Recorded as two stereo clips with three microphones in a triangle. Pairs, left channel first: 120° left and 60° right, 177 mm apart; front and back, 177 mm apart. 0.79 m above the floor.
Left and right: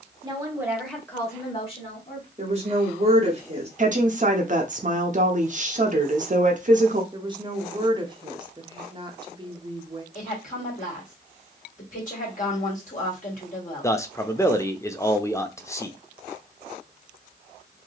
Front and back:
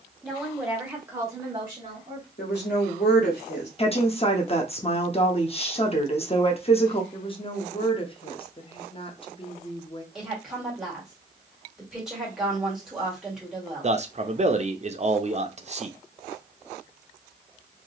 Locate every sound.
0.2 s a woman speaking: 90° right, 1.1 m; by 2.3 s 125° left, 1.4 m
2.4 s a woman speaking: 10° right, 1.5 m
3.8 s a woman speaking: 40° right, 0.6 m
7.1 s a woman speaking: 25° right, 0.7 m
10.2 s a woman speaking: 95° left, 1.6 m
13.8 s a man speaking: 175° right, 0.5 m